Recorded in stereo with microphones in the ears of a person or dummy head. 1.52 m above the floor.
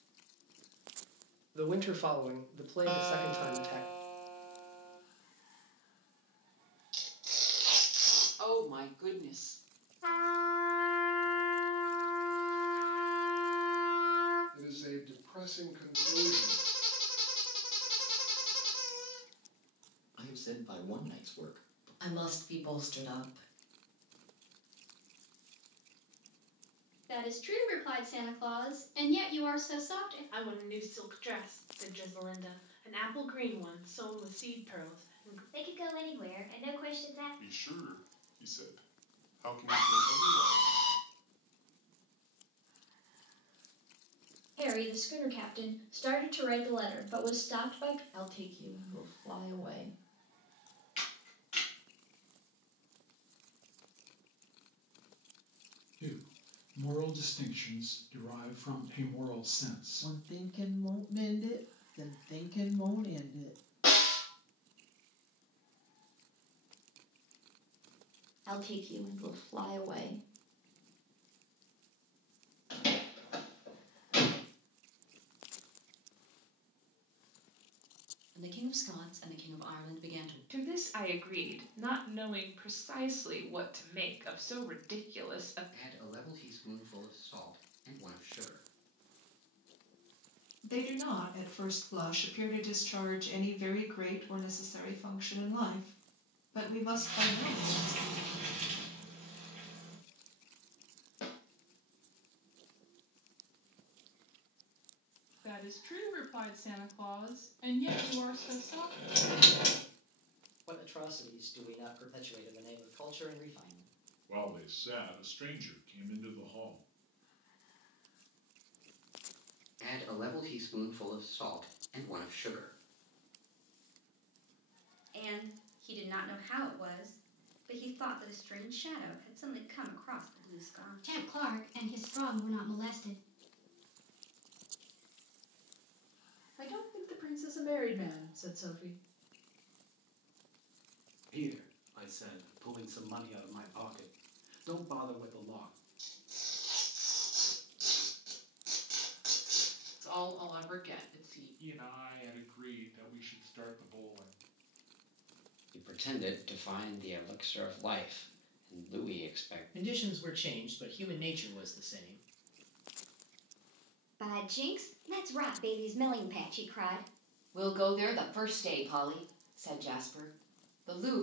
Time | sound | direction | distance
1.6 | a man speaking | 40° right (ahead or behind) | 0.5 m
2.9 | a guitar | 10° right (ahead or behind) | 1.3 m
6.9 | tearing paper | 45° right (ahead or behind) | 0.5 m
8.4 | a woman speaking | 60° right (ahead or behind) | 0.7 m
10.0 | a trumpet | 65° left (ahead or behind) | 0.6 m
14.5 | a man speaking | centre (ahead or behind) | 0.8 m
15.9 | a squeak | 25° left (ahead or behind) | 0.7 m
20.2 | a man speaking | 75° left (ahead or behind) | 0.9 m
22.0 | a woman speaking | 65° left (ahead or behind) | 1.1 m
27.1 | a woman speaking | 65° left (ahead or behind) | 0.9 m
30.3 | a woman speaking | 10° left (ahead or behind) | 0.9 m
35.5 | a woman speaking | 15° left (ahead or behind) | 0.8 m
37.4 | a man speaking | 75° left (ahead or behind) | 0.7 m
39.7 | a scream | 50° left (ahead or behind) | 0.6 m
44.6 | a woman speaking | 5° left (ahead or behind) | 0.8 m
48.1 | a woman speaking | 5° right (ahead or behind) | 1.0 m
51.0 | a camera shutter | 35° left (ahead or behind) | 0.6 m
56.0 | a man speaking | 25° left (ahead or behind) | 1.0 m
60.0 | a woman speaking | 70° left (ahead or behind) | 1.4 m
63.8 | a snare drum | 65° left (ahead or behind) | 1.2 m
68.5 | a woman speaking | 5° left (ahead or behind) | 0.7 m
72.7 | a door slam | 70° left (ahead or behind) | 1.3 m
78.3 | a woman speaking | 60° right (ahead or behind) | 0.7 m
80.5 | a woman speaking | 15° right (ahead or behind) | 0.8 m
85.7 | a man speaking | 75° left (ahead or behind) | 1.3 m
90.6 | a woman speaking | 80° left | 0.6 m
96.9 | a sliding door | 35° right (ahead or behind) | 0.5 m
101.2 | a snare drum | 70° left (ahead or behind) | 0.6 m
105.4 | a woman speaking | 25° left (ahead or behind) | 1.2 m
107.9 | dripping | 60° left (ahead or behind) | 1.4 m
110.7 | a man speaking | 15° left (ahead or behind) | 0.8 m
114.3 | a man speaking | 75° right (ahead or behind) | 0.7 m
119.8 | a man speaking | 15° left (ahead or behind) | 0.9 m
125.1 | a woman speaking | 85° right | 0.8 m
131.0 | a woman speaking | 75° left (ahead or behind) | 1.3 m
136.6 | a woman speaking | 25° left (ahead or behind) | 0.8 m
141.3 | a man speaking | 60° right (ahead or behind) | 0.6 m
146.0 | tearing paper | 60° right (ahead or behind) | 0.9 m
150.0 | a woman speaking | 85° left | 1.1 m
151.6 | a man speaking | 25° right (ahead or behind) | 1.0 m
155.7 | a man speaking | 30° left (ahead or behind) | 0.6 m
159.7 | a man speaking | 10° right (ahead or behind) | 1.2 m
164.2 | a woman speaking | 45° right (ahead or behind) | 0.5 m
167.5 | a woman speaking | 35° right (ahead or behind) | 0.7 m